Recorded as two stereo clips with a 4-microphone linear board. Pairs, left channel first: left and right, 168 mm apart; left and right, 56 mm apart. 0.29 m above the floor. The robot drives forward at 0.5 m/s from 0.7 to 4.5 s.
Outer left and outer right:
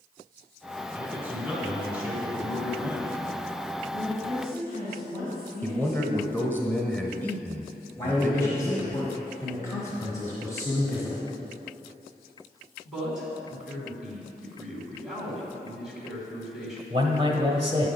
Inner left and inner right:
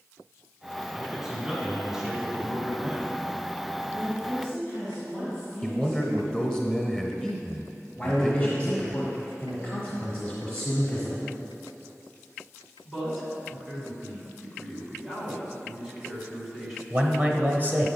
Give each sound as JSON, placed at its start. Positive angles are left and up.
{"t": 0.9, "sound": "a man speaking", "side_deg": -5, "distance_m": 2.0}
{"t": 3.9, "sound": "a woman speaking", "side_deg": 15, "distance_m": 3.0}
{"t": 5.6, "sound": "a man speaking", "side_deg": 10, "distance_m": 1.0}
{"t": 8.0, "sound": "a man speaking", "side_deg": 20, "distance_m": 1.2}
{"t": 12.8, "sound": "a man speaking", "side_deg": -5, "distance_m": 2.0}
{"t": 16.9, "sound": "a man speaking", "side_deg": -25, "distance_m": 0.9}